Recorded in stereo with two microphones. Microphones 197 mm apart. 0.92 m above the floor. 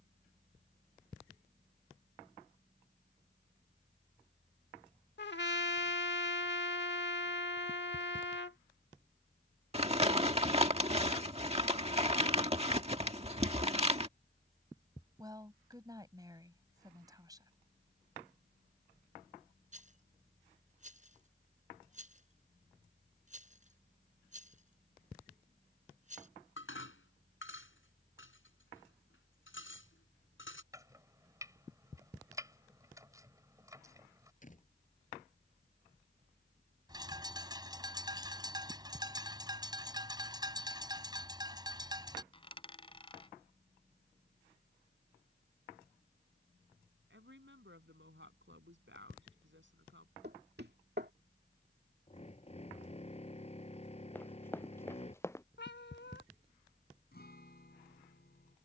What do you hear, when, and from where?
5.2 s a trumpet: 65° left (ahead or behind)
9.7 s crumpling: 30° right (ahead or behind)
15.2 s a woman speaking: 20° right (ahead or behind)
19.7 s a rattle: 40° right (ahead or behind)
26.6 s dishes clattering: 80° left
30.7 s chopping: 15° right (ahead or behind)
34.4 s a door slam: 40° left (ahead or behind)
36.9 s a bird: 20° right (ahead or behind)
42.3 s a dropped coin: 25° left (ahead or behind)
47.1 s a woman speaking: 70° right (ahead or behind)
50.2 s knocking: 55° right (ahead or behind)
52.1 s a drill: 30° left (ahead or behind)
54.1 s running footsteps: 10° left (ahead or behind); by 55.5 s 15° left (ahead or behind)
55.6 s a cat meowing: 65° left (ahead or behind)
57.1 s a guitar: 55° left (ahead or behind)